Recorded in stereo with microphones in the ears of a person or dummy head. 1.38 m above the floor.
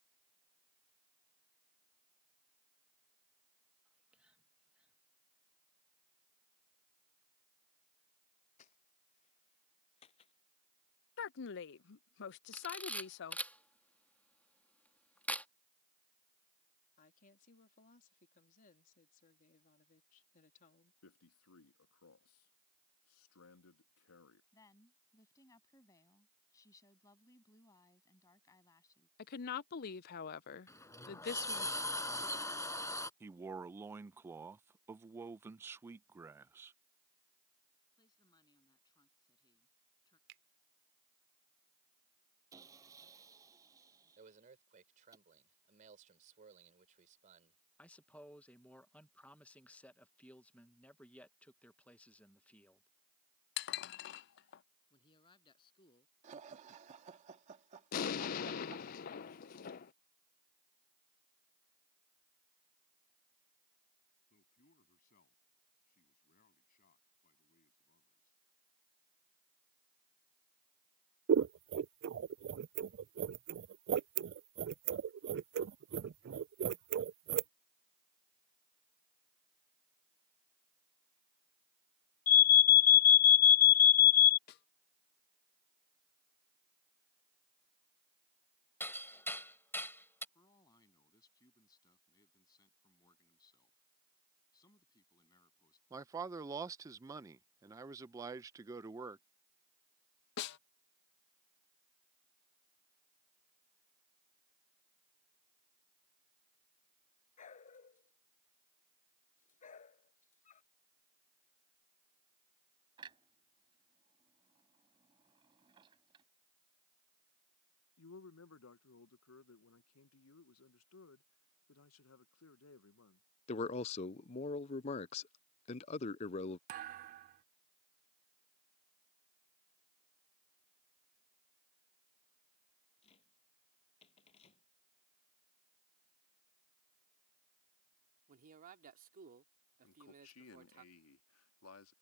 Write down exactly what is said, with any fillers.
Certainly, most decidedly so. I can't see where philosophy comes in, said Sergei Ivanovich in a tone. Fifty-three across. Stranded carrier. Then, lifting up her veil, she showed lovely blue eyes and dark eyelashes. I could not believe, however, that this was... He wore a loincloth of woven sweetgrass. Place the money on that trunk, said he. Turn there was an earthquake trembling, a maelstrom swirling in which we spun. I suppose a more unpromising set of fieldsmen never yet took their places in the field. When he arrived at school... Though pure herself, she was rarely shocked by the ways of others. Cuban stuff may have been sent from Morgan himself. Some of the people in Mariposa... My father lost his money, and I was obliged to go to work. You will remember, Doctor Holdaker, that when I came to you, it was understood that I should have a clear day every month. There were also moral remarks and other irrelevant... When he arrived at school, a few minutes before time... Liza...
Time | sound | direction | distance
3.9 | whispering | 5° right (ahead or behind) | ?
8.6 | footsteps | 40° left (ahead or behind) | ?
11.2 | a woman speaking | 65° left (ahead or behind) | ?
12.5 | a camera shutter | 10° left (ahead or behind) | ?
17.0 | a woman speaking | 45° left (ahead or behind) | ?
21.0 | a man speaking | 85° left | ?
24.5 | a woman speaking | 15° left (ahead or behind) | ?
29.2 | a woman speaking | 50° left (ahead or behind) | ?
30.7 | a sliding door | 20° left (ahead or behind) | ?
33.2 | a man speaking | 10° right (ahead or behind) | ?
38.0 | a woman speaking | 20° left (ahead or behind) | ?
40.3 | a finger snap | 65° right (ahead or behind) | ?
42.5 | sawing | 20° right (ahead or behind) | ?
44.2 | a man speaking | 45° right (ahead or behind) | ?
47.8 | a man speaking | 5° left (ahead or behind) | ?
53.6 | dishes clattering | 50° left (ahead or behind) | ?
54.9 | a man speaking | 25° left (ahead or behind) | ?
56.2 | laughter | 40° right (ahead or behind) | ?
57.9 | an explosion | 45° left (ahead or behind) | ?
64.3 | a man speaking | 45° left (ahead or behind) | ?
71.3 | scissors | 60° right (ahead or behind) | ?
82.3 | an alarm | 45° left (ahead or behind) | ?
84.5 | a snare drum | 55° left (ahead or behind) | ?
88.8 | hammering | 15° left (ahead or behind) | ?
90.3 | a man speaking | 20° left (ahead or behind) | ?
95.9 | a man speaking | 20° right (ahead or behind) | ?
100.4 | a snare drum | 60° left (ahead or behind) | ?
107.4 | a dog barking | 45° left (ahead or behind) | ?
113.0 | a clunk | 30° right (ahead or behind) | ?
118.0 | a man speaking | 80° left | ?
123.5 | a man speaking | 35° left (ahead or behind) | ?
126.7 | a thud | 45° right (ahead or behind) | ?
133.0 | a cupboard door | 30° left (ahead or behind) | ?
138.3 | a man speaking | 45° right (ahead or behind) | ?
139.8 | a man speaking | 85° left | ?